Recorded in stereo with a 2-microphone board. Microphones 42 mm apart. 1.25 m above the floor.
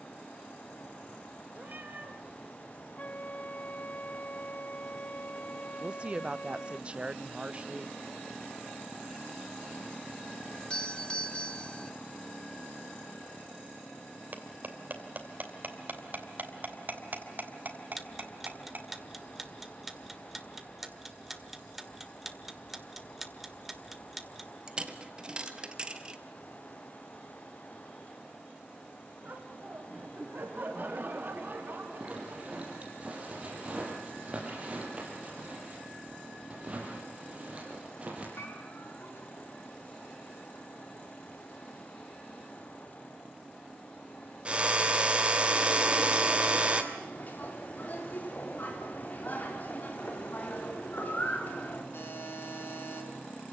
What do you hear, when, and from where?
1.5 s a cat meowing: 40° right (ahead or behind), 2.5 m
3.0 s a flute: 40° left (ahead or behind), 0.6 m
5.8 s a woman speaking: 30° right (ahead or behind), 0.6 m
10.5 s a doorbell: 25° left (ahead or behind), 1.0 m
14.3 s cutlery clinking: 50° right (ahead or behind), 2.5 m
18.0 s ticking: 5° right (ahead or behind), 1.7 m
24.7 s a dropped coin: 20° right (ahead or behind), 1.3 m
29.2 s laughter: 55° right (ahead or behind), 3.5 m
32.0 s a zipper: 30° right (ahead or behind), 6 m
38.4 s a bell: 85° left, 6 m
44.5 s a drill: 30° right (ahead or behind), 2.5 m
46.9 s a bird: 45° left (ahead or behind), 4 m
51.9 s a buzzer: 80° left, 5.5 m